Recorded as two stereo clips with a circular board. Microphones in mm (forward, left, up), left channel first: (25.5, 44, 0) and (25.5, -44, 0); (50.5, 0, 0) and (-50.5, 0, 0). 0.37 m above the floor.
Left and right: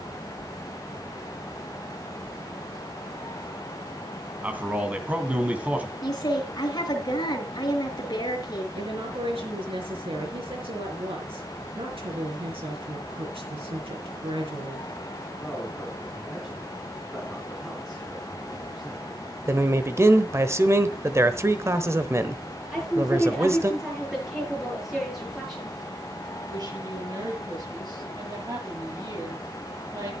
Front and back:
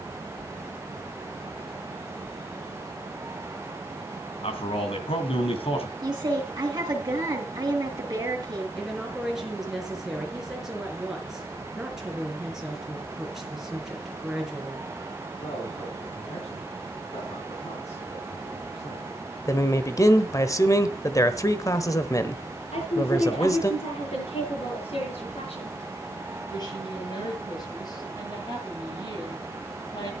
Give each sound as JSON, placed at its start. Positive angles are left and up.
{"t": 4.4, "sound": "a man speaking", "azimuth_deg": -15, "distance_m": 2.5}
{"t": 6.0, "sound": "a woman speaking", "azimuth_deg": 135, "distance_m": 3.0}
{"t": 8.8, "sound": "a woman speaking", "azimuth_deg": -95, "distance_m": 5.0}
{"t": 15.4, "sound": "a man speaking", "azimuth_deg": -5, "distance_m": 3.5}
{"t": 19.5, "sound": "a man speaking", "azimuth_deg": -45, "distance_m": 1.1}
{"t": 22.7, "sound": "a woman speaking", "azimuth_deg": 0, "distance_m": 8.5}
{"t": 26.5, "sound": "a woman speaking", "azimuth_deg": -45, "distance_m": 10.0}